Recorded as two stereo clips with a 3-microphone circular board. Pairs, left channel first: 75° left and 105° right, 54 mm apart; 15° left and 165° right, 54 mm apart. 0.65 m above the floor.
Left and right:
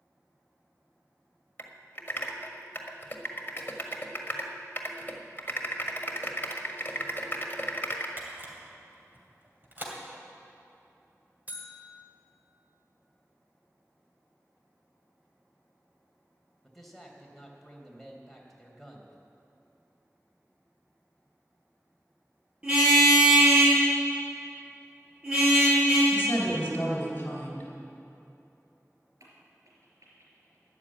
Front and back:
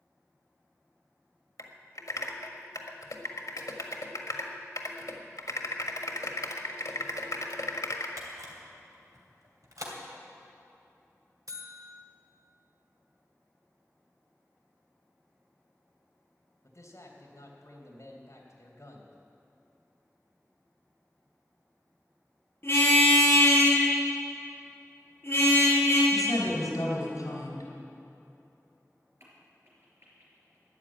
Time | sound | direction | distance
1.6 | typing on a keyboard | 20° left | 1.5 m
8.2 | a camera shutter | 160° right | 2.5 m
11.5 | a buzzer | 165° right | 1.4 m
16.6 | a man speaking | 10° right | 2.5 m
22.6 | a car horn | 35° right | 7 m
26.1 | a woman speaking | 15° left | 3 m
29.2 | a crack | 120° right | 4.5 m